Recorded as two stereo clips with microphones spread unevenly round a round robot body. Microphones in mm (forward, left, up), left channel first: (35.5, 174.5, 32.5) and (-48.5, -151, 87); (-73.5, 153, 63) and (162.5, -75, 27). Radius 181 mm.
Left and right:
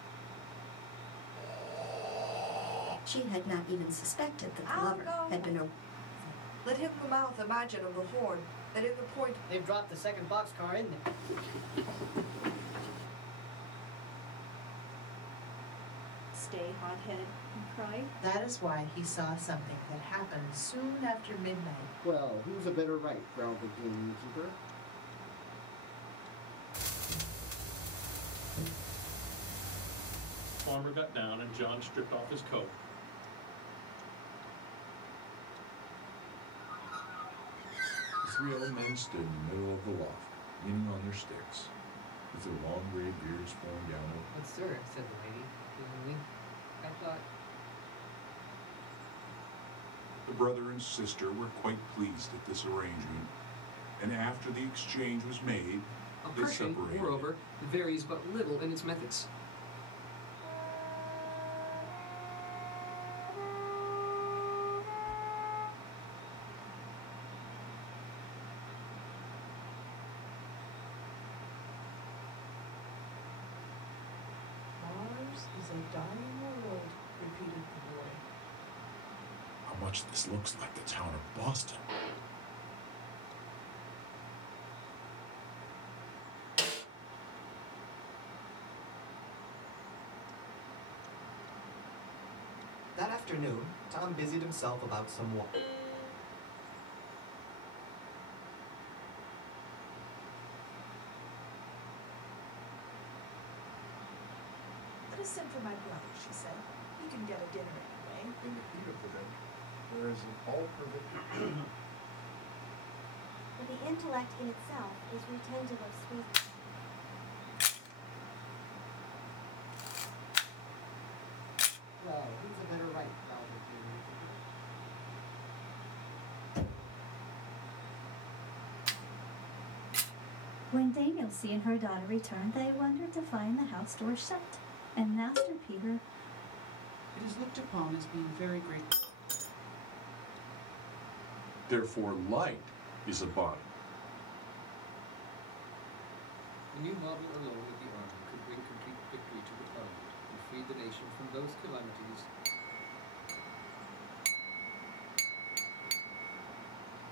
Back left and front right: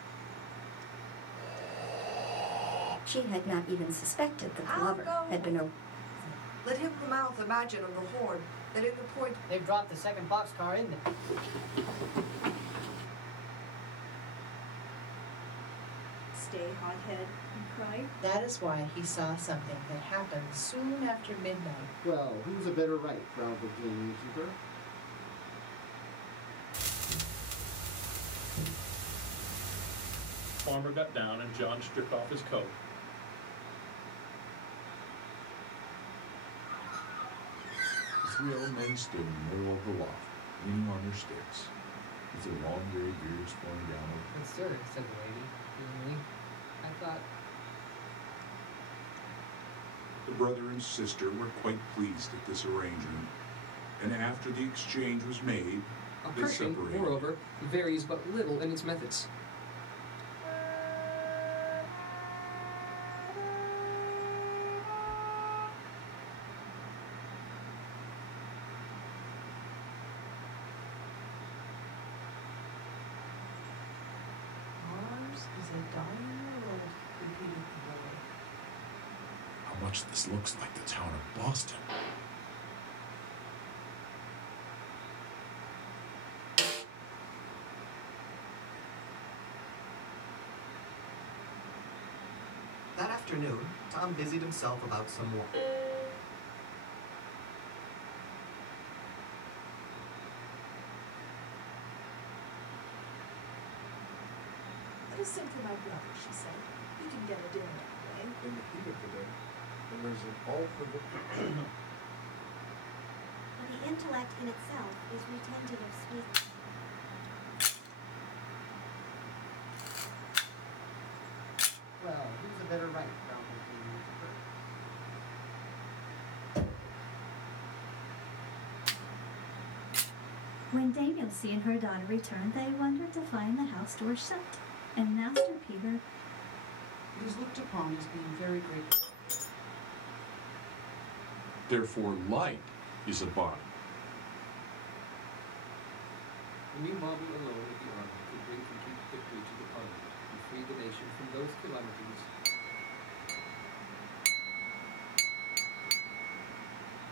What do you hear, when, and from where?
1.4 s breathing: 25° right, 1.5 m
3.1 s a woman speaking: 45° left, 0.9 m
4.7 s a woman speaking: 15° right, 2 m
6.7 s a woman speaking: 30° right, 1.6 m
9.5 s a man speaking: 45° right, 1.5 m
11.1 s running footsteps: 55° right, 1.3 m; by 13.1 s straight ahead, 1.1 m
16.3 s a woman speaking: 175° right, 0.6 m
18.2 s a woman speaking: 25° left, 1.4 m
22.0 s a man speaking: 95° left, 0.9 m
26.7 s a thud: 25° right, 1.6 m
30.6 s a man speaking: 65° right, 1.1 m
36.5 s a bird: 10° right, 1.6 m
38.2 s a man speaking: 70° right, 0.7 m
44.3 s a man speaking: 45° right, 1.4 m
50.3 s a man speaking: 80° right, 1.0 m
56.2 s a man speaking: 55° left, 1.2 m
60.4 s a flute: 10° right, 1.5 m
65.1 s a whoosh: 25° right, 1.8 m
74.8 s a woman speaking: 25° right, 1.9 m
79.7 s a man speaking: 35° right, 0.7 m
81.9 s a gunshot: 85° right, 1.0 m
86.6 s a snare drum: 20° right, 1.6 m
93.0 s a man speaking: 25° right, 1.9 m
95.5 s a piano: 10° left, 1.3 m
105.1 s a woman speaking: 5° right, 1.9 m
108.4 s a man speaking: 80° right, 1.4 m
111.1 s a cough: 65° right, 1.4 m
113.6 s a woman speaking: 5° right, 1.6 m
116.3 s a camera shutter: 85° left, 0.6 m
122.0 s a man speaking: 15° right, 2 m
126.5 s knocking: 35° left, 1.4 m
128.9 s a camera shutter: 65° right, 0.9 m
130.7 s a woman speaking: 125° left, 1.0 m
135.4 s a cowbell: 45° left, 0.7 m
137.2 s a woman speaking: 150° right, 1.0 m
138.9 s breaking glass: 170° right, 0.6 m
141.7 s a man speaking: 15° right, 0.9 m
146.7 s a man speaking: 100° right, 0.8 m
152.4 s a clink: 40° right, 0.5 m